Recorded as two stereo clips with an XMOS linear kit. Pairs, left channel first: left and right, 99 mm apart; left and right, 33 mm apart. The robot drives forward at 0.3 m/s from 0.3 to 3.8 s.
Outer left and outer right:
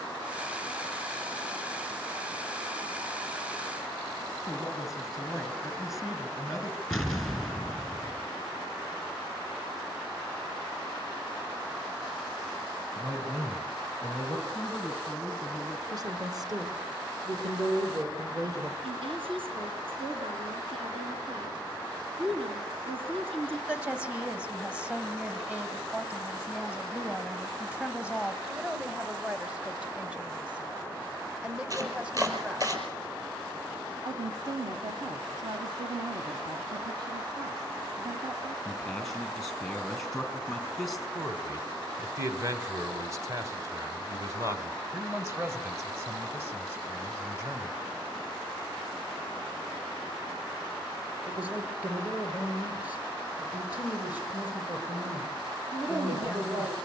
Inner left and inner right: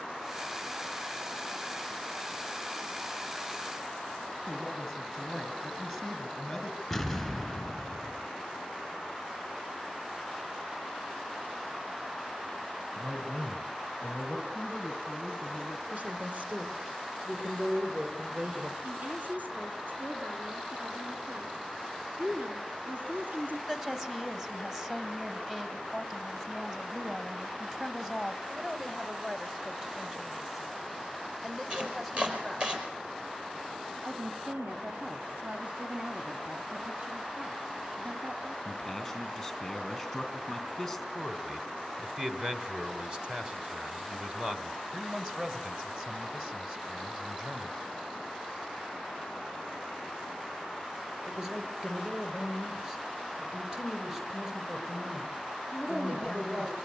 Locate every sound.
4.5 s a woman speaking: 5° right (ahead or behind), 4 m
6.9 s an explosion: 5° left (ahead or behind), 1.1 m
13.0 s a man speaking: 10° right (ahead or behind), 2.5 m
14.5 s a woman speaking: 10° left (ahead or behind), 2.5 m
15.9 s a woman speaking: 45° right (ahead or behind), 4 m
18.8 s a woman speaking: 70° right (ahead or behind), 4 m
23.7 s a woman speaking: 15° right (ahead or behind), 1.9 m
28.5 s a woman speaking: 10° right (ahead or behind), 1.4 m
31.7 s chopping: 40° right (ahead or behind), 5 m
34.0 s a woman speaking: 50° right (ahead or behind), 1.4 m
38.6 s a man speaking: centre (ahead or behind), 3.5 m
41.1 s a man speaking: 35° right (ahead or behind), 1.7 m
44.9 s a man speaking: 25° right (ahead or behind), 2.0 m
51.3 s a man speaking: 20° right (ahead or behind), 5 m
55.7 s a woman speaking: 55° right (ahead or behind), 9.5 m